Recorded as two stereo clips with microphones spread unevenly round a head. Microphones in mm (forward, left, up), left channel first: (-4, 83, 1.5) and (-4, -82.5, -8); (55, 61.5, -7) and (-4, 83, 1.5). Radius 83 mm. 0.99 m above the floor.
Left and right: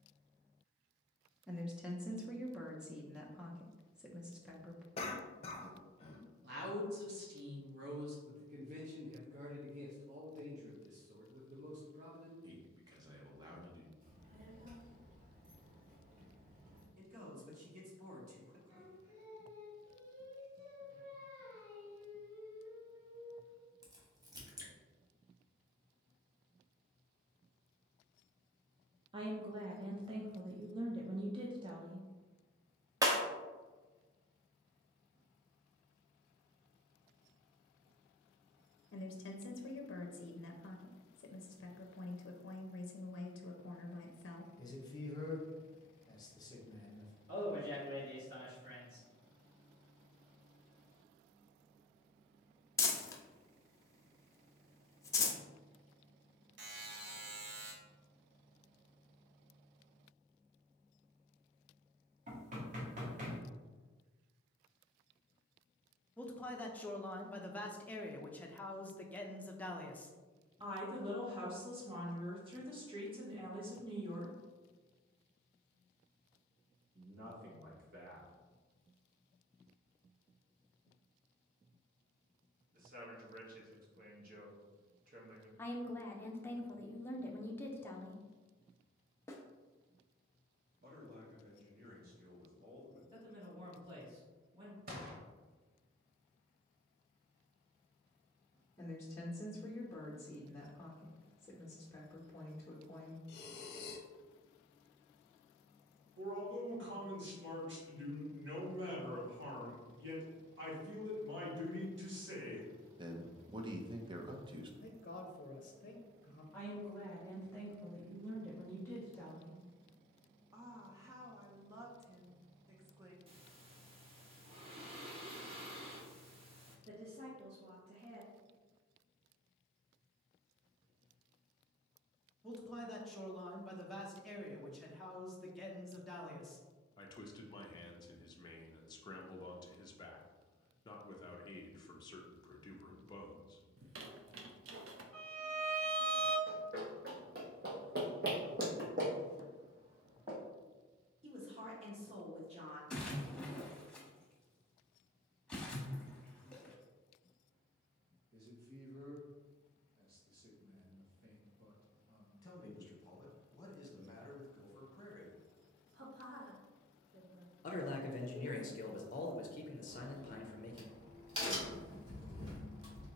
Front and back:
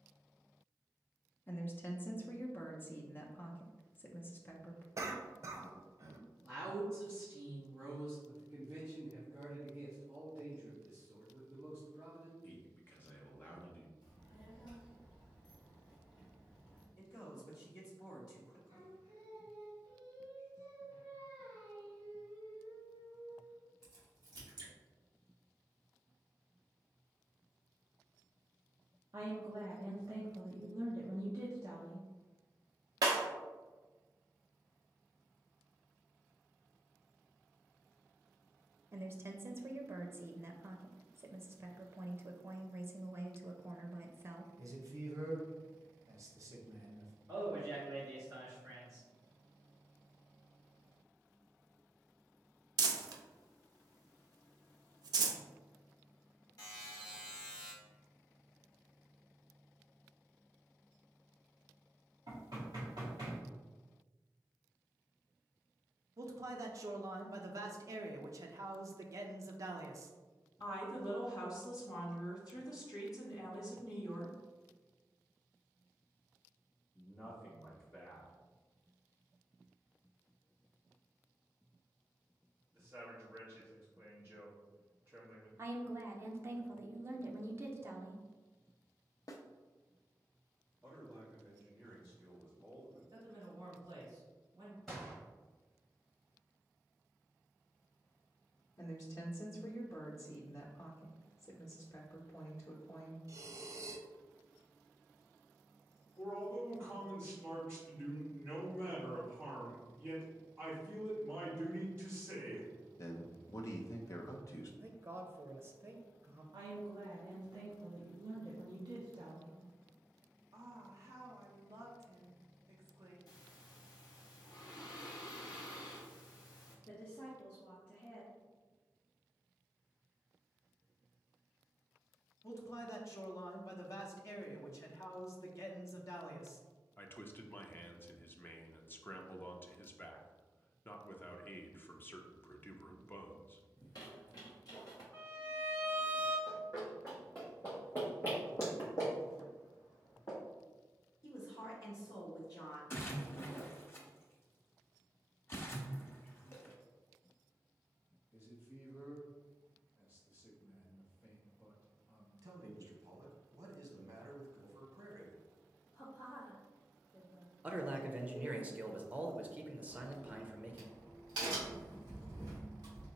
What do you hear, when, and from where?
1.5 s a woman speaking: 10° right, 0.5 m
5.0 s a cough: 135° left, 0.8 m
6.4 s a woman speaking: 115° right, 1.2 m
8.3 s a man speaking: 125° right, 0.6 m
12.4 s a man speaking: 40° right, 0.8 m
14.0 s a child speaking: 45° right, 1.6 m
17.0 s a man speaking: 50° right, 1.4 m
18.7 s singing: 160° right, 1.6 m
23.8 s a crack: 160° right, 0.9 m
29.1 s a woman speaking: 145° right, 0.5 m
33.0 s breaking glass: 160° right, 0.6 m
38.9 s a woman speaking: 110° left, 0.5 m
44.6 s a man speaking: 150° left, 1.0 m
47.3 s a man speaking: 125° right, 1.4 m
52.8 s crumpling: 165° left, 0.5 m
56.6 s a buzzer: 70° right, 1.0 m
62.3 s knocking: 140° right, 1.4 m
66.2 s a man speaking: 170° left, 0.5 m
70.6 s a woman speaking: 30° right, 1.4 m
77.0 s a man speaking: 75° right, 1.5 m
82.7 s a man speaking: 120° right, 1.2 m
85.6 s a woman speaking: 160° left, 0.6 m
89.3 s a snare drum: 15° left, 0.6 m
90.8 s a man speaking: 125° right, 1.7 m
93.1 s a man speaking: 145° right, 1.7 m
94.9 s a gunshot: 110° right, 1.1 m
98.8 s a woman speaking: 15° left, 0.9 m
103.3 s breathing: 120° left, 0.6 m
106.2 s a man speaking: 100° right, 1.7 m
113.0 s a man speaking: 35° right, 0.5 m
114.8 s a man speaking: 115° left, 0.6 m
116.5 s a woman speaking: 165° left, 1.3 m
120.5 s a woman speaking: 155° right, 0.5 m
123.3 s breathing: 35° right, 0.8 m
126.9 s a woman speaking: 60° right, 0.9 m
132.4 s a man speaking: straight ahead, 0.8 m
137.0 s a man speaking: 25° left, 0.6 m
143.8 s a squeak: 80° right, 0.6 m
145.1 s a violin: 95° right, 1.5 m
146.5 s running footsteps: 120° right, 2.0 m; by 150.4 s 35° right, 1.8 m
151.2 s a woman speaking: 40° right, 1.3 m
152.9 s a splash: 10° left, 1.0 m
158.3 s a man speaking: 75° right, 1.3 m
162.4 s a man speaking: 155° left, 1.1 m
165.9 s a woman speaking: 75° right, 1.2 m
167.6 s a man speaking: 95° left, 0.6 m
169.9 s a crack: 150° right, 1.7 m